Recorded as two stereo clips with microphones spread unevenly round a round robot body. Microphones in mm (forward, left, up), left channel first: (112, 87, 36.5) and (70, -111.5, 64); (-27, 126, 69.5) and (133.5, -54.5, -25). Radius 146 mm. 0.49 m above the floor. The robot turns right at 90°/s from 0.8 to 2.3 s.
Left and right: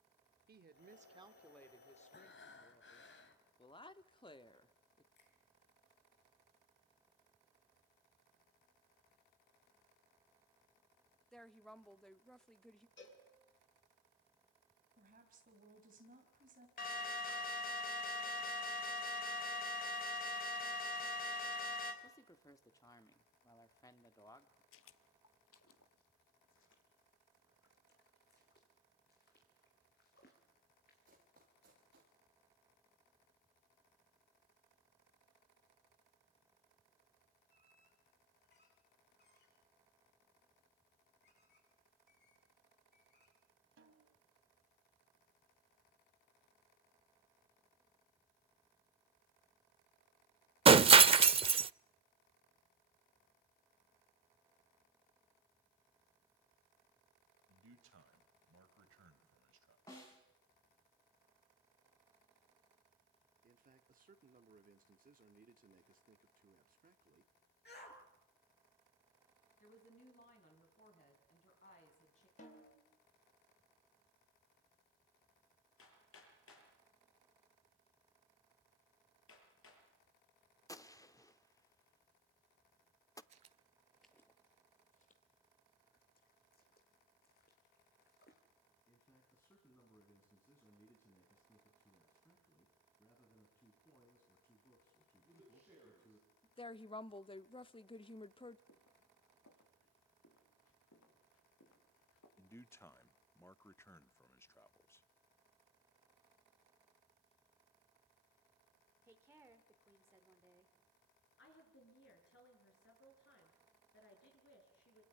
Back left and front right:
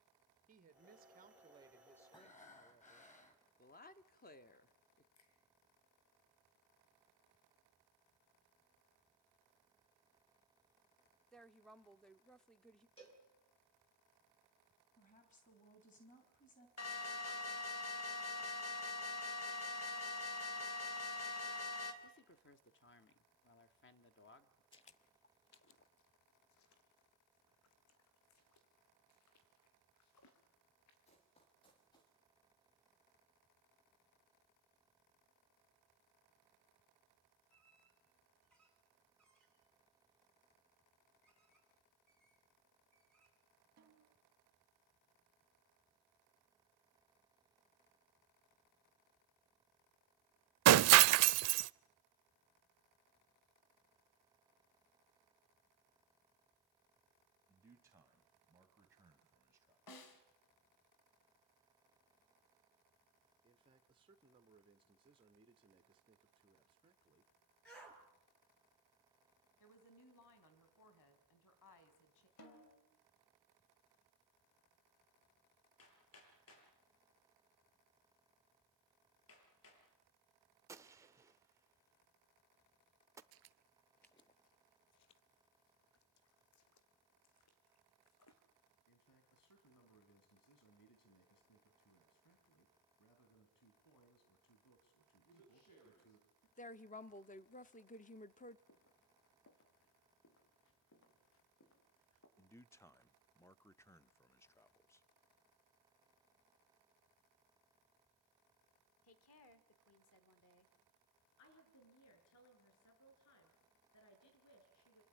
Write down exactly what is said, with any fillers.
He had miscalculated his strength, however. Well, I declare. There he rumbled a roughly good... Perhaps the world does not present... Pussy prefers the charming, while our friend the dog... time, Mark returned from his travels. In fact, a certain number of instances are needed to make us think of too abstractly. There was a new line on her forehead, and her eyes had changed. A certain number of instances are needed to make us think of two abstractly, rather than of two coins, or two books, or two people, or two... There he rumbled a roughly good-humored pro... In due time, Mark returned from his travels. Take care, the Queen said one day. I have been near telling her several times that I did wish she would...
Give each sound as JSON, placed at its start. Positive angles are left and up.
{"t": 0.5, "sound": "a woman speaking", "azimuth_deg": -70, "distance_m": 1.4}
{"t": 2.1, "sound": "breathing", "azimuth_deg": 50, "distance_m": 3.5}
{"t": 3.6, "sound": "a woman speaking", "azimuth_deg": 70, "distance_m": 1.1}
{"t": 5.2, "sound": "a finger snap", "azimuth_deg": 125, "distance_m": 5.5}
{"t": 11.3, "sound": "a woman speaking", "azimuth_deg": 5, "distance_m": 1.0}
{"t": 13.0, "sound": "a cowbell", "azimuth_deg": 60, "distance_m": 6.5}
{"t": 15.0, "sound": "a woman speaking", "azimuth_deg": -160, "distance_m": 4.0}
{"t": 16.8, "sound": "an alarm", "azimuth_deg": 110, "distance_m": 3.0}
{"t": 22.0, "sound": "a man speaking", "azimuth_deg": 110, "distance_m": 1.5}
{"t": 24.7, "sound": "footsteps", "azimuth_deg": 85, "distance_m": 0.7}
{"t": 31.1, "sound": "running footsteps", "azimuth_deg": -165, "distance_m": 5.0}
{"t": 37.5, "sound": "a squeak", "azimuth_deg": 45, "distance_m": 9.0}
{"t": 43.8, "sound": "a snare drum", "azimuth_deg": -95, "distance_m": 3.5}
{"t": 50.6, "sound": "breaking glass", "azimuth_deg": -35, "distance_m": 0.6}
{"t": 57.5, "sound": "a man speaking", "azimuth_deg": -120, "distance_m": 3.0}
{"t": 59.9, "sound": "a snare drum", "azimuth_deg": 155, "distance_m": 3.0}
{"t": 63.4, "sound": "a man speaking", "azimuth_deg": -70, "distance_m": 1.4}
{"t": 67.7, "sound": "a shout", "azimuth_deg": 45, "distance_m": 8.0}
{"t": 69.6, "sound": "a woman speaking", "azimuth_deg": 135, "distance_m": 4.0}
{"t": 72.4, "sound": "a snare drum", "azimuth_deg": 130, "distance_m": 3.5}
{"t": 75.8, "sound": "hammering", "azimuth_deg": 110, "distance_m": 6.5}
{"t": 80.7, "sound": "a gunshot", "azimuth_deg": 10, "distance_m": 0.9}
{"t": 83.3, "sound": "footsteps", "azimuth_deg": -90, "distance_m": 0.5}
{"t": 88.9, "sound": "a man speaking", "azimuth_deg": 160, "distance_m": 4.0}
{"t": 95.2, "sound": "a man speaking", "azimuth_deg": 175, "distance_m": 5.0}
{"t": 96.6, "sound": "a woman speaking", "azimuth_deg": 60, "distance_m": 0.8}
{"t": 98.7, "sound": "footsteps", "azimuth_deg": 105, "distance_m": 2.5}
{"t": 102.4, "sound": "a man speaking", "azimuth_deg": 25, "distance_m": 0.7}
{"t": 109.0, "sound": "a woman speaking", "azimuth_deg": 175, "distance_m": 1.6}
{"t": 111.4, "sound": "a woman speaking", "azimuth_deg": 120, "distance_m": 7.0}